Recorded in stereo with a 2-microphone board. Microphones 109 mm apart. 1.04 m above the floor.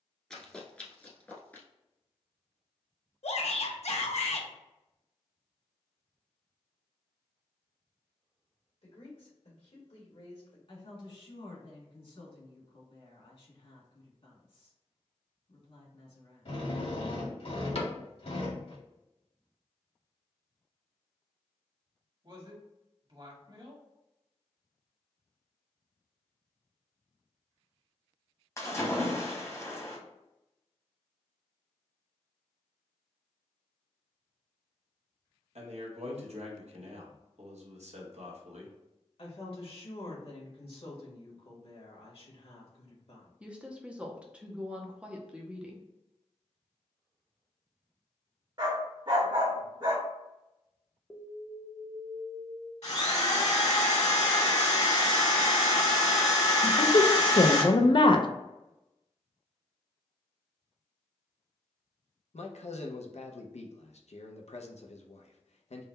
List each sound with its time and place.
0.3 s running footsteps: 5° left (ahead or behind), 1.0 m; by 1.7 s 15° left (ahead or behind), 1.1 m
3.2 s a shout: 70° left (ahead or behind), 0.9 m
8.8 s a man speaking: 60° left (ahead or behind), 1.8 m
10.7 s a woman speaking: 55° left (ahead or behind), 1.9 m
16.4 s a drill: 65° left (ahead or behind), 1.8 m
17.8 s a cupboard door: 60° left (ahead or behind), 0.9 m
22.2 s a man speaking: 45° right (ahead or behind), 1.4 m
28.6 s a splash: 25° left (ahead or behind), 1.0 m
35.5 s a man speaking: 75° right (ahead or behind), 1.1 m
39.2 s a woman speaking: 55° left (ahead or behind), 1.5 m
43.4 s a woman speaking: 10° right (ahead or behind), 0.6 m
48.6 s a dog barking: 45° right (ahead or behind), 0.9 m
51.1 s an alarm: 5° left (ahead or behind), 0.7 m
52.8 s a drill: 75° left (ahead or behind), 1.4 m
56.6 s a woman speaking: 45° left (ahead or behind), 0.5 m
62.3 s a man speaking: 75° left (ahead or behind), 0.6 m